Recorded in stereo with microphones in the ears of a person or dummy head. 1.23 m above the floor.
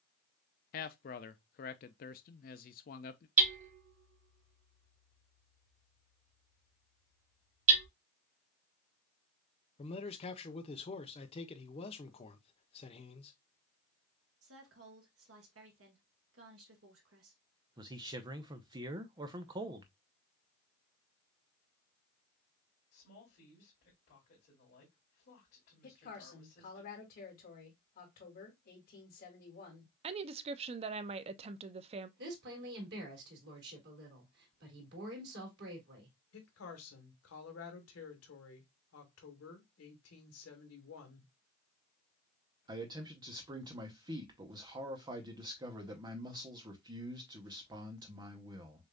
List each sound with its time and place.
0.7 s a man speaking: 45° left (ahead or behind), 0.5 m
3.4 s hammering: 45° right (ahead or behind), 1.4 m
9.8 s a man speaking: 25° left (ahead or behind), 0.7 m
14.4 s a woman speaking: 75° right (ahead or behind), 1.4 m
17.8 s a man speaking: 25° right (ahead or behind), 0.6 m
22.9 s a woman speaking: 45° left (ahead or behind), 3 m
25.8 s a woman speaking: 45° left (ahead or behind), 2.5 m
30.0 s a woman speaking: 40° right (ahead or behind), 0.6 m
32.2 s a woman speaking: 70° right (ahead or behind), 2.5 m
36.3 s a woman speaking: 70° left (ahead or behind), 1.8 m
42.7 s a man speaking: 25° right (ahead or behind), 0.9 m